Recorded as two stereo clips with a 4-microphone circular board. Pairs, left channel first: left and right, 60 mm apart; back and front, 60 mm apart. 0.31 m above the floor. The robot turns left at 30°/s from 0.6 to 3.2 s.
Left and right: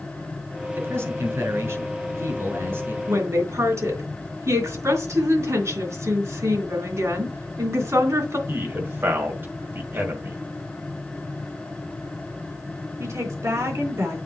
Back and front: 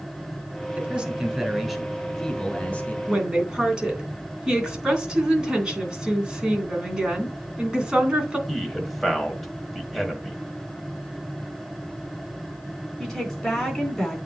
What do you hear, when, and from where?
0.8 s a man speaking: 55° right, 2.5 m; by 3.0 s 120° right, 2.5 m
3.1 s a woman speaking: 70° right, 3 m; by 8.4 s 75° right, 3 m
8.5 s a man speaking: 90° right, 1.9 m
13.0 s a woman speaking: 95° right, 3.5 m